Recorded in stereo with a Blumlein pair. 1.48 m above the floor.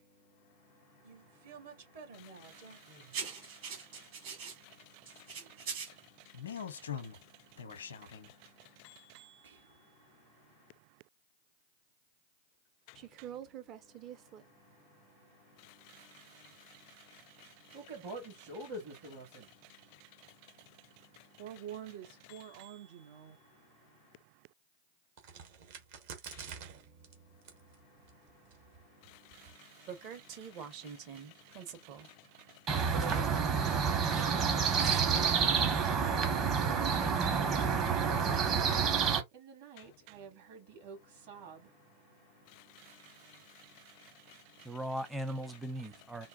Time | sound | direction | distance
1.0 | a woman speaking | 55° right | 1.4 m
3.1 | writing | 50° right | 1.9 m
6.3 | a man speaking | 70° left | 0.7 m
9.4 | whispering | 65° right | 0.8 m
12.9 | a woman speaking | 35° right | 0.6 m
17.7 | a man speaking | 45° right | 1.3 m
21.4 | a woman speaking | 55° right | 0.5 m
25.2 | a crack | 50° right | 1.0 m
29.9 | a woman speaking | 40° right | 0.9 m
32.7 | a bird | 30° right | 1.0 m
39.3 | a woman speaking | 50° right | 1.7 m
44.6 | a man speaking | 5° right | 0.6 m